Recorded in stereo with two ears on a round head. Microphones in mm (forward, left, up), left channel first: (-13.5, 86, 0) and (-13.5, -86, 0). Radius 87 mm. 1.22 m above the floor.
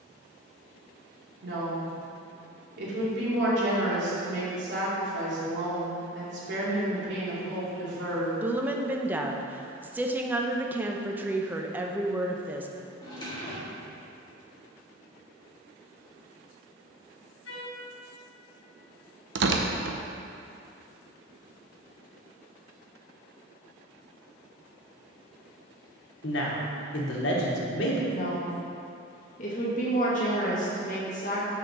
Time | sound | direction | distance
1.4 | a woman speaking | 65° right (ahead or behind) | 2.5 m
8.4 | a woman speaking | 10° right (ahead or behind) | 0.7 m
13.0 | a drawer | 20° left (ahead or behind) | 1.4 m
17.4 | a trumpet | 70° left (ahead or behind) | 1.6 m
19.4 | tearing paper | 65° right (ahead or behind) | 0.7 m
26.2 | a man speaking | 70° left (ahead or behind) | 1.4 m
28.1 | a woman speaking | 40° left (ahead or behind) | 1.7 m